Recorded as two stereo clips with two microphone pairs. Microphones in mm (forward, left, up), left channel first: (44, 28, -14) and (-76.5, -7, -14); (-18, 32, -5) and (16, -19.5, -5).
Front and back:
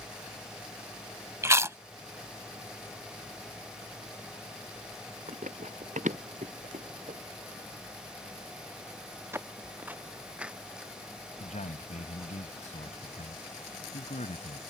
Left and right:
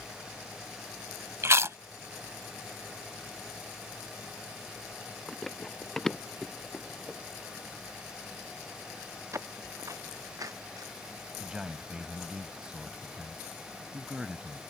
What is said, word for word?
The giant gave him a weak sword to kill. He girded him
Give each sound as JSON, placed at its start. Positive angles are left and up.
{"t": 1.4, "sound": "chewing", "azimuth_deg": -100}
{"t": 5.3, "sound": "running footsteps", "azimuth_deg": -150}
{"t": 9.3, "sound": "footsteps", "azimuth_deg": -95}
{"t": 11.4, "sound": "a man speaking", "azimuth_deg": 20}